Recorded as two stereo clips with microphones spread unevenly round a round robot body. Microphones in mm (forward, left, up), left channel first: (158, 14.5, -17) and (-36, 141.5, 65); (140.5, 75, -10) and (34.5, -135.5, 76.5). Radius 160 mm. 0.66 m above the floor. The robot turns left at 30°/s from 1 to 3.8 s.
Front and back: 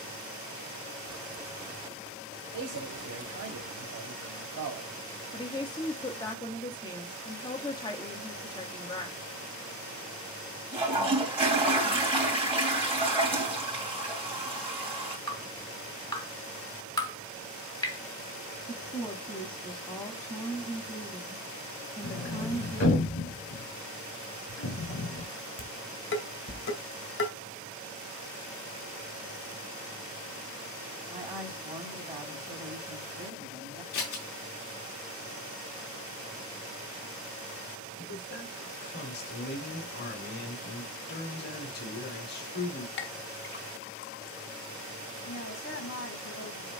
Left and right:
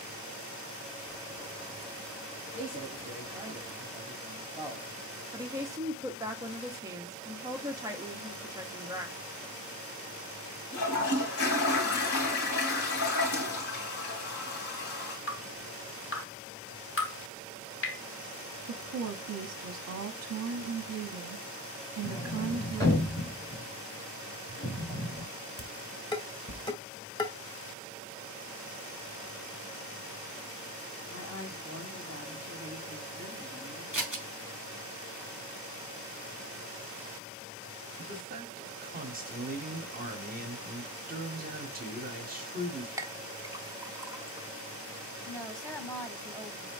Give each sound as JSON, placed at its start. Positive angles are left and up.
{"t": 2.5, "sound": "a man speaking", "azimuth_deg": 175, "distance_m": 1.8}
{"t": 5.3, "sound": "a woman speaking", "azimuth_deg": -20, "distance_m": 1.3}
{"t": 10.7, "sound": "a toilet flushing", "azimuth_deg": 80, "distance_m": 3.0}
{"t": 15.3, "sound": "dripping", "azimuth_deg": 40, "distance_m": 2.5}
{"t": 18.7, "sound": "a woman speaking", "azimuth_deg": -90, "distance_m": 1.1}
{"t": 22.0, "sound": "a sliding door", "azimuth_deg": -15, "distance_m": 4.5}
{"t": 25.6, "sound": "dishes clattering", "azimuth_deg": -5, "distance_m": 1.9}
{"t": 31.1, "sound": "a woman speaking", "azimuth_deg": 80, "distance_m": 3.5}
{"t": 33.9, "sound": "scissors", "azimuth_deg": -35, "distance_m": 4.0}
{"t": 38.0, "sound": "a man speaking", "azimuth_deg": -60, "distance_m": 1.8}
{"t": 43.0, "sound": "a clink", "azimuth_deg": -35, "distance_m": 1.0}
{"t": 45.2, "sound": "a woman speaking", "azimuth_deg": -20, "distance_m": 5.0}